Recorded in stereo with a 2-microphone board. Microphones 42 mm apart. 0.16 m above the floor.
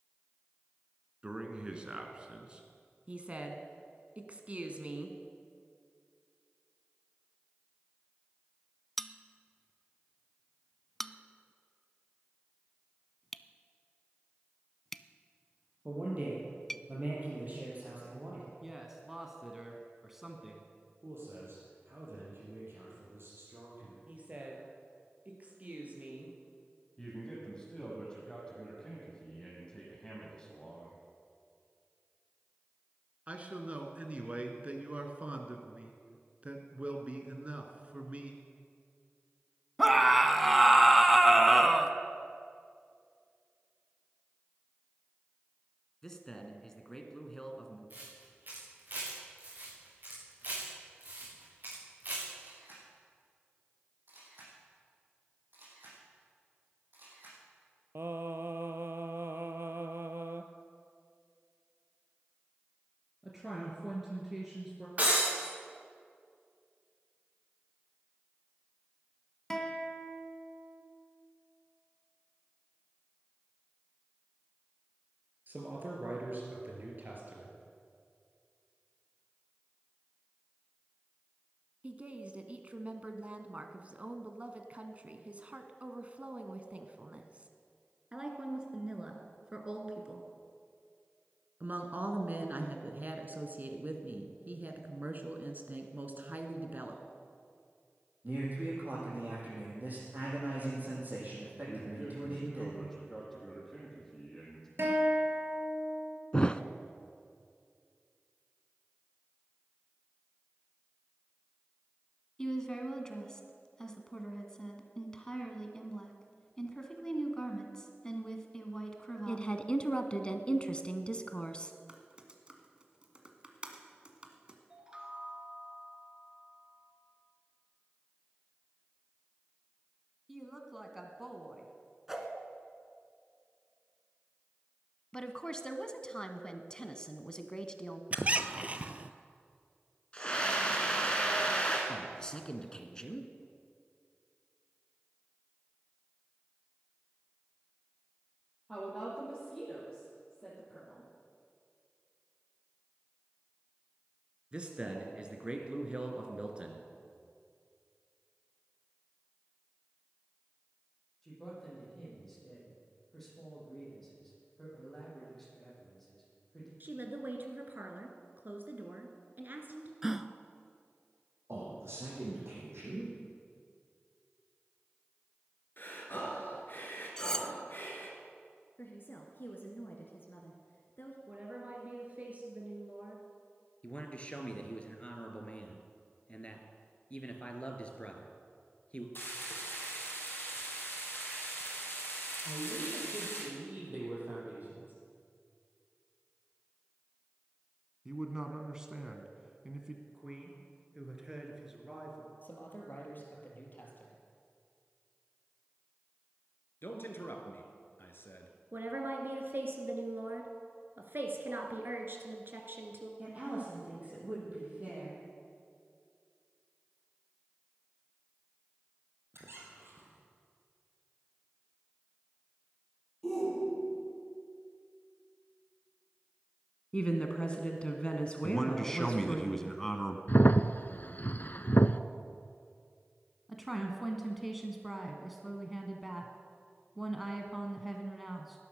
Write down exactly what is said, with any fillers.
During his absence, He said, "Excuse me." But one day, a man came to the sheriff's house and wanted him. Yes, lost it or or something. Fool says, "How then can we account for this strong He conviction?" said, "Excuse me." You can get them still, but you've got to go to Kankakee and take a hammerless along. I shall know anyway that you are fond of me. That will be enough for me. This then is the great blue hill of Moon. Uh... A triumph when temptations broke. Some other writers of the New Testament. He gazed at each remembered landmark of his own beloved country, his heart overflowing with thankfulness. I like one with vanilla, for old people. Among all the men I have had associated with me, he had the commercial instinct most highly developed. Near three o'clock in the afternoon, this agonizing sensation affected me to an extent. But you've got to go to Kankakee and... He was very well dressed, as the porter had said, entirely in black, in perfectly new garments, and with a white cravat. It had interrupted an interesting discourse. You look like a boy. But of course, there was a time when Tennyson was a great deal... On the second occasion... How about the mosquitoes? Said the Colonel. This, then, is the great blue hill of Milton. She brought them to him instead. Her small grievances, her elaborate extravagances, her... She led the way to her parlor, closed the door, and asked him to... On the second occasion... For himself, he was annoyed at his mother, though... Whatever might be the face of the new lord... He wanted to show me that he was an honorable man, and that, even if I loved his brother, he would... I really didn't believe they were foundations. He would not understand, and if it... Queen, who had heard of his arrival... Some other writers of the New Testament. Don't interrupt me, I said. Whatever might be the face of the new lord, a face cannot be urged in objection to... And Allison thinks it wouldn't be fair. Even the president of Venezuela... He wanted to show me that he was an honorable... A triumph when temptation's bride is slowly handed back, one eye upon the heaven renounced.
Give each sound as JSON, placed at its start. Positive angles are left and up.
{"t": 1.2, "sound": "a man speaking", "side_deg": -25, "distance_m": 2.0}
{"t": 3.1, "sound": "a woman speaking", "side_deg": -30, "distance_m": 1.6}
{"t": 9.0, "sound": "a bell", "side_deg": 5, "distance_m": 0.5}
{"t": 15.8, "sound": "a man speaking", "side_deg": -40, "distance_m": 4.0}
{"t": 18.6, "sound": "a man speaking", "side_deg": -10, "distance_m": 1.5}
{"t": 21.0, "sound": "a man speaking", "side_deg": -65, "distance_m": 5.0}
{"t": 24.1, "sound": "a woman speaking", "side_deg": -35, "distance_m": 4.0}
{"t": 27.0, "sound": "a man speaking", "side_deg": 20, "distance_m": 6.0}
{"t": 33.3, "sound": "a man speaking", "side_deg": -35, "distance_m": 1.9}
{"t": 39.8, "sound": "a scream", "side_deg": 0, "distance_m": 1.2}
{"t": 46.0, "sound": "a man speaking", "side_deg": 10, "distance_m": 1.8}
{"t": 47.9, "sound": "a camera shutter", "side_deg": -50, "distance_m": 7.0}
{"t": 52.4, "sound": "a camera shutter", "side_deg": -50, "distance_m": 6.0}
{"t": 58.0, "sound": "singing", "side_deg": -75, "distance_m": 1.0}
{"t": 63.2, "sound": "a woman speaking", "side_deg": -5, "distance_m": 2.5}
{"t": 65.0, "sound": "breaking glass", "side_deg": -35, "distance_m": 7.5}
{"t": 69.5, "sound": "a guitar", "side_deg": 10, "distance_m": 1.6}
{"t": 75.5, "sound": "a man speaking", "side_deg": -45, "distance_m": 3.5}
{"t": 81.8, "sound": "a woman speaking", "side_deg": -35, "distance_m": 1.3}
{"t": 88.1, "sound": "a woman speaking", "side_deg": -20, "distance_m": 2.5}
{"t": 91.6, "sound": "a woman speaking", "side_deg": -45, "distance_m": 1.8}
{"t": 98.2, "sound": "a man speaking", "side_deg": -45, "distance_m": 7.0}
{"t": 101.7, "sound": "a man speaking", "side_deg": 5, "distance_m": 6.5}
{"t": 104.8, "sound": "a guitar", "side_deg": -65, "distance_m": 4.0}
{"t": 106.3, "sound": "a thud", "side_deg": 25, "distance_m": 0.6}
{"t": 112.4, "sound": "a woman speaking", "side_deg": 15, "distance_m": 1.6}
{"t": 119.3, "sound": "a woman speaking", "side_deg": 25, "distance_m": 1.1}
{"t": 121.9, "sound": "typing on a keyboard", "side_deg": -25, "distance_m": 1.6}
{"t": 124.7, "sound": "a chime", "side_deg": -20, "distance_m": 1.6}
{"t": 130.3, "sound": "a woman speaking", "side_deg": -5, "distance_m": 1.8}
{"t": 132.1, "sound": "a whoosh", "side_deg": -10, "distance_m": 1.7}
{"t": 135.1, "sound": "a woman speaking", "side_deg": 20, "distance_m": 1.0}
{"t": 138.1, "sound": "a squeak", "side_deg": -35, "distance_m": 0.8}
{"t": 140.1, "sound": "a scream", "side_deg": 25, "distance_m": 1.7}
{"t": 141.9, "sound": "a man speaking", "side_deg": 20, "distance_m": 1.4}
{"t": 148.7, "sound": "a woman speaking", "side_deg": 0, "distance_m": 5.0}
{"t": 154.5, "sound": "a man speaking", "side_deg": -25, "distance_m": 2.5}
{"t": 161.2, "sound": "a man speaking", "side_deg": 5, "distance_m": 7.5}
{"t": 166.8, "sound": "a woman speaking", "side_deg": -50, "distance_m": 2.0}
{"t": 170.0, "sound": "a gasp", "side_deg": -10, "distance_m": 0.8}
{"t": 171.5, "sound": "a man speaking", "side_deg": -80, "distance_m": 7.0}
{"t": 175.8, "sound": "breathing", "side_deg": 50, "distance_m": 3.0}
{"t": 177.2, "sound": "cutlery clinking", "side_deg": 20, "distance_m": 0.6}
{"t": 178.8, "sound": "a woman speaking", "side_deg": 50, "distance_m": 1.9}
{"t": 181.3, "sound": "a woman speaking", "side_deg": -35, "distance_m": 2.5}
{"t": 183.8, "sound": "a man speaking", "side_deg": 30, "distance_m": 2.0}
{"t": 189.2, "sound": "frying", "side_deg": 50, "distance_m": 4.0}
{"t": 192.4, "sound": "a man speaking", "side_deg": -45, "distance_m": 5.5}
{"t": 198.1, "sound": "a man speaking", "side_deg": -15, "distance_m": 1.3}
{"t": 200.1, "sound": "a man speaking", "side_deg": -15, "distance_m": 2.5}
{"t": 202.4, "sound": "a man speaking", "side_deg": 45, "distance_m": 3.5}
{"t": 206.8, "sound": "a man speaking", "side_deg": 60, "distance_m": 2.0}
{"t": 208.7, "sound": "a woman speaking", "side_deg": -55, "distance_m": 2.0}
{"t": 213.2, "sound": "a woman speaking", "side_deg": -40, "distance_m": 6.5}
{"t": 219.3, "sound": "a squeak", "side_deg": -70, "distance_m": 3.0}
{"t": 223.2, "sound": "a shout", "side_deg": 10, "distance_m": 4.0}
{"t": 226.9, "sound": "a woman speaking", "side_deg": 25, "distance_m": 1.1}
{"t": 228.4, "sound": "a man speaking", "side_deg": 10, "distance_m": 1.0}
{"t": 230.3, "sound": "a crack", "side_deg": 50, "distance_m": 0.5}
{"t": 233.5, "sound": "a woman speaking", "side_deg": 0, "distance_m": 1.2}